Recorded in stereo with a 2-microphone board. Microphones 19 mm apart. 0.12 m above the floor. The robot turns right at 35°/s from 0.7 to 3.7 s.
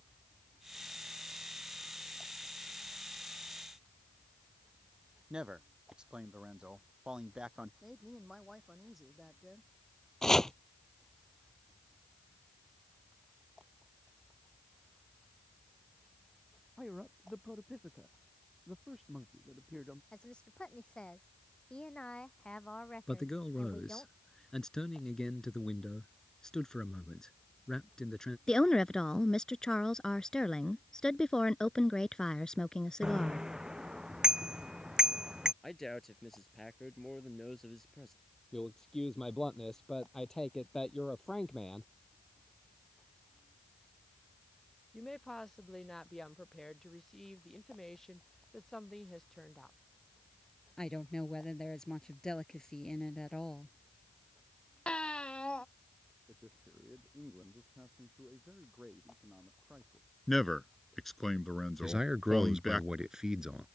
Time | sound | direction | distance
5.3 | a man speaking | 55° right (ahead or behind) | ?
7.8 | a woman speaking | 5° right (ahead or behind) | ?
10.2 | chopping | 30° left (ahead or behind) | ?
16.8 | a man speaking | 5° right (ahead or behind) | ?
20.1 | a woman speaking | 70° left (ahead or behind) | ?
23.1 | a man speaking | 35° left (ahead or behind) | ?
28.5 | a woman speaking | 40° left (ahead or behind) | ?
33.0 | a bicycle bell | 40° right (ahead or behind) | ?
35.6 | a man speaking | 15° left (ahead or behind) | ?
38.5 | a man speaking | 25° left (ahead or behind) | ?
44.9 | a woman speaking | 25° left (ahead or behind) | ?
50.8 | a woman speaking | 35° left (ahead or behind) | ?
54.9 | a baby crying | 75° left (ahead or behind) | ?
56.3 | a man speaking | 40° right (ahead or behind) | ?
60.3 | a man speaking | 10° left (ahead or behind) | ?
61.8 | a man speaking | 35° right (ahead or behind) | ?